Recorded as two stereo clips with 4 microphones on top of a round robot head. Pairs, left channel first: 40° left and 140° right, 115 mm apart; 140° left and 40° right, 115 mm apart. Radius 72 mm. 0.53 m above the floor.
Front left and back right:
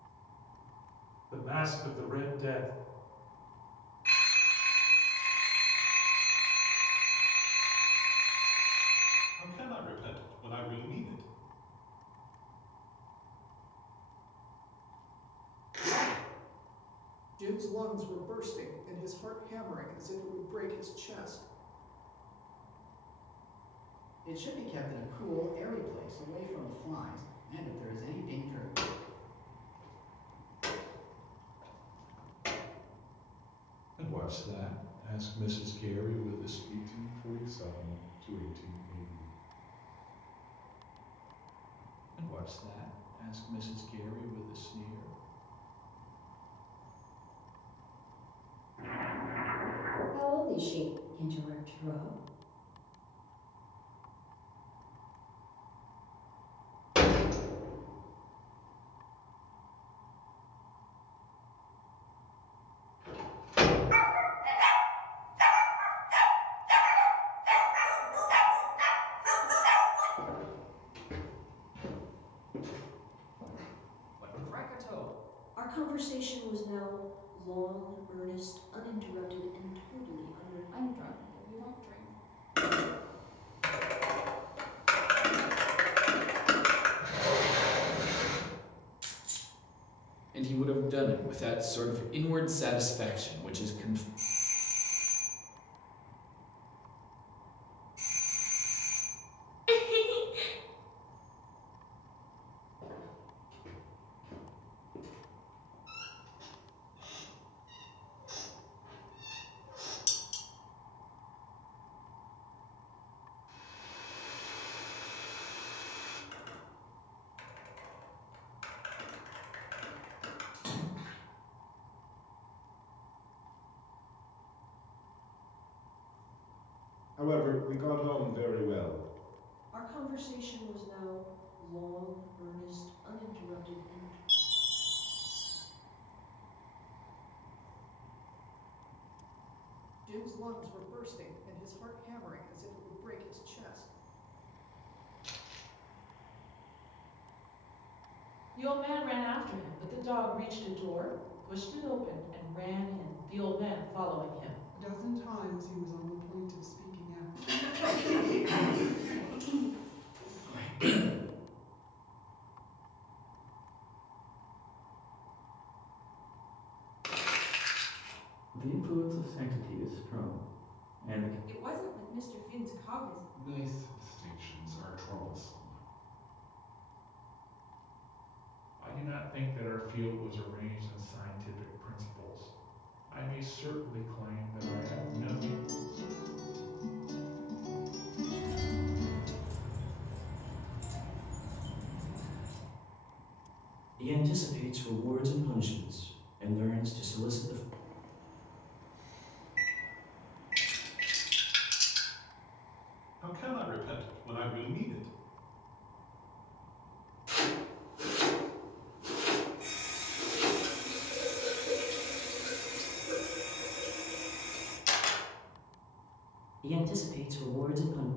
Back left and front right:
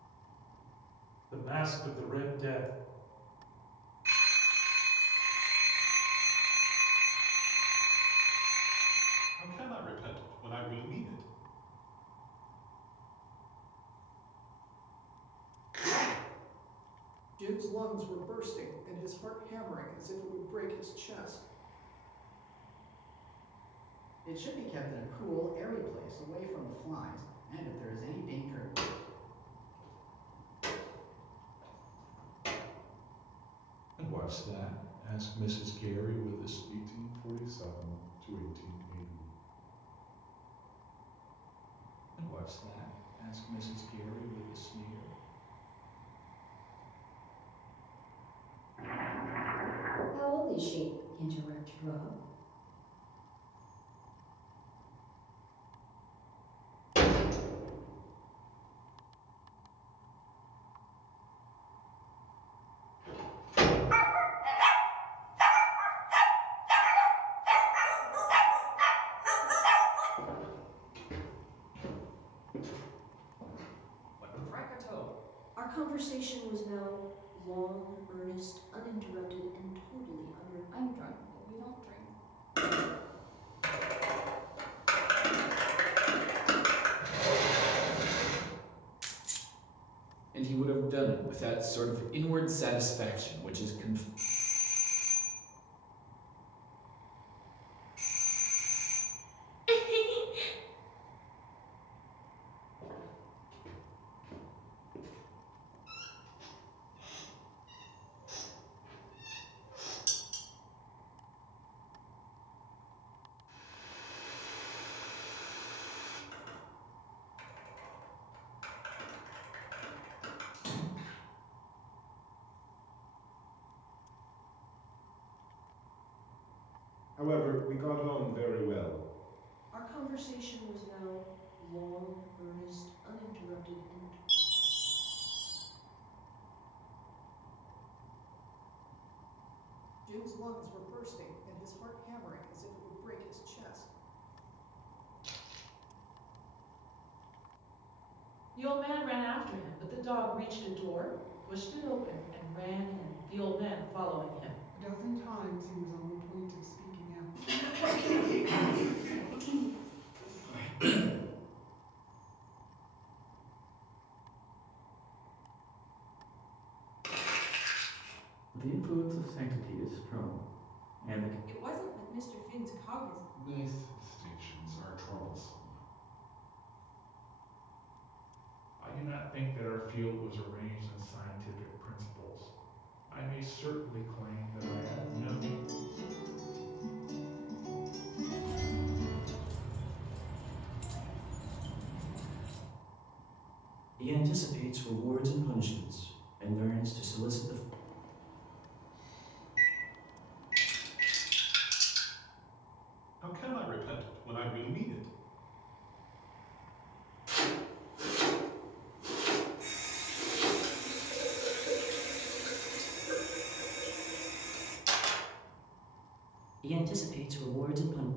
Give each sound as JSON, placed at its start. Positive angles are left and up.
{"t": 1.3, "sound": "a man speaking", "azimuth_deg": 180, "distance_m": 1.7}
{"t": 4.0, "sound": "a phone ringing", "azimuth_deg": -10, "distance_m": 0.5}
{"t": 9.4, "sound": "a man speaking", "azimuth_deg": 55, "distance_m": 1.2}
{"t": 15.7, "sound": "a zipper", "azimuth_deg": -120, "distance_m": 0.9}
{"t": 17.4, "sound": "a woman speaking", "azimuth_deg": -105, "distance_m": 1.0}
{"t": 24.2, "sound": "a man speaking", "azimuth_deg": 65, "distance_m": 1.2}
{"t": 28.8, "sound": "hammering", "azimuth_deg": 110, "distance_m": 1.3}
{"t": 34.0, "sound": "a man speaking", "azimuth_deg": -90, "distance_m": 0.9}
{"t": 36.7, "sound": "a man speaking", "azimuth_deg": 100, "distance_m": 0.9}
{"t": 42.2, "sound": "a man speaking", "azimuth_deg": 115, "distance_m": 0.9}
{"t": 48.8, "sound": "boiling", "azimuth_deg": -130, "distance_m": 1.1}
{"t": 50.1, "sound": "a woman speaking", "azimuth_deg": 155, "distance_m": 1.6}
{"t": 57.0, "sound": "a door slam", "azimuth_deg": 135, "distance_m": 1.5}
{"t": 63.9, "sound": "a dog barking", "azimuth_deg": -125, "distance_m": 0.5}
{"t": 70.2, "sound": "footsteps", "azimuth_deg": 85, "distance_m": 0.7}
{"t": 74.2, "sound": "a man speaking", "azimuth_deg": -175, "distance_m": 0.9}
{"t": 75.6, "sound": "a woman speaking", "azimuth_deg": 35, "distance_m": 1.1}
{"t": 80.7, "sound": "a woman speaking", "azimuth_deg": -90, "distance_m": 1.3}
{"t": 82.6, "sound": "typing on a keyboard", "azimuth_deg": 115, "distance_m": 0.9}
{"t": 87.0, "sound": "a sliding door", "azimuth_deg": -75, "distance_m": 0.8}
{"t": 89.0, "sound": "keys jangling", "azimuth_deg": -125, "distance_m": 0.5}
{"t": 90.3, "sound": "a man speaking", "azimuth_deg": -60, "distance_m": 0.7}
{"t": 94.2, "sound": "a doorbell", "azimuth_deg": -145, "distance_m": 1.3}
{"t": 99.7, "sound": "a giggle", "azimuth_deg": 110, "distance_m": 0.6}
{"t": 102.8, "sound": "footsteps", "azimuth_deg": -145, "distance_m": 1.3}
{"t": 105.9, "sound": "a squeak", "azimuth_deg": 155, "distance_m": 1.2}
{"t": 110.1, "sound": "dishes clattering", "azimuth_deg": 30, "distance_m": 0.7}
{"t": 113.5, "sound": "a hair dryer", "azimuth_deg": 90, "distance_m": 0.7}
{"t": 116.3, "sound": "typing on a keyboard", "azimuth_deg": 85, "distance_m": 0.8}
{"t": 120.5, "sound": "a splash", "azimuth_deg": 145, "distance_m": 1.0}
{"t": 127.2, "sound": "a man speaking", "azimuth_deg": 75, "distance_m": 0.9}
{"t": 129.7, "sound": "a woman speaking", "azimuth_deg": -125, "distance_m": 1.3}
{"t": 134.3, "sound": "a chime", "azimuth_deg": -170, "distance_m": 1.5}
{"t": 140.1, "sound": "a woman speaking", "azimuth_deg": 160, "distance_m": 0.8}
{"t": 145.2, "sound": "crumpling", "azimuth_deg": -55, "distance_m": 0.7}
{"t": 148.6, "sound": "a woman speaking", "azimuth_deg": -130, "distance_m": 1.8}
{"t": 154.8, "sound": "a woman speaking", "azimuth_deg": 15, "distance_m": 0.8}
{"t": 157.3, "sound": "throat clearing", "azimuth_deg": 165, "distance_m": 1.9}
{"t": 160.8, "sound": "throat clearing", "azimuth_deg": -105, "distance_m": 1.2}
{"t": 167.0, "sound": "crumpling", "azimuth_deg": 125, "distance_m": 0.7}
{"t": 168.5, "sound": "a man speaking", "azimuth_deg": -130, "distance_m": 1.1}
{"t": 171.5, "sound": "a woman speaking", "azimuth_deg": -130, "distance_m": 1.4}
{"t": 173.3, "sound": "a man speaking", "azimuth_deg": 130, "distance_m": 1.8}
{"t": 178.8, "sound": "a man speaking", "azimuth_deg": -160, "distance_m": 1.7}
{"t": 184.6, "sound": "a guitar", "azimuth_deg": 85, "distance_m": 0.6}
{"t": 188.3, "sound": "keys jangling", "azimuth_deg": -140, "distance_m": 0.6}
{"t": 194.0, "sound": "a man speaking", "azimuth_deg": -110, "distance_m": 1.5}
{"t": 197.7, "sound": "a microwave", "azimuth_deg": 170, "distance_m": 0.5}
{"t": 200.6, "sound": "a crack", "azimuth_deg": -65, "distance_m": 1.3}
{"t": 203.2, "sound": "a man speaking", "azimuth_deg": 180, "distance_m": 1.1}
{"t": 207.3, "sound": "chopping", "azimuth_deg": -95, "distance_m": 1.8}
{"t": 209.6, "sound": "a running tap", "azimuth_deg": -100, "distance_m": 1.6}
{"t": 214.9, "sound": "a camera shutter", "azimuth_deg": 20, "distance_m": 0.6}
{"t": 216.6, "sound": "a man speaking", "azimuth_deg": -120, "distance_m": 0.8}